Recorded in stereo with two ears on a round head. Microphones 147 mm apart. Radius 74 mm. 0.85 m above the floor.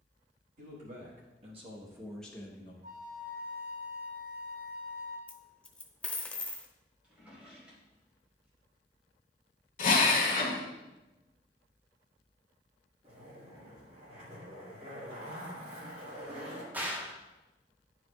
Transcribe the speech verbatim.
He looked back and saw the four standing on.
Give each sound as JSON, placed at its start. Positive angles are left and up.
{"t": 0.6, "sound": "a man speaking", "side_deg": -50, "distance_m": 2.0}
{"t": 2.8, "sound": "a flute", "side_deg": -70, "distance_m": 2.0}
{"t": 5.3, "sound": "a dropped coin", "side_deg": 10, "distance_m": 0.7}
{"t": 7.0, "sound": "a drawer", "side_deg": -5, "distance_m": 1.8}
{"t": 9.8, "sound": "a drill", "side_deg": 50, "distance_m": 1.3}
{"t": 13.0, "sound": "a zipper", "side_deg": -40, "distance_m": 2.5}
{"t": 16.7, "sound": "a gunshot", "side_deg": -10, "distance_m": 0.8}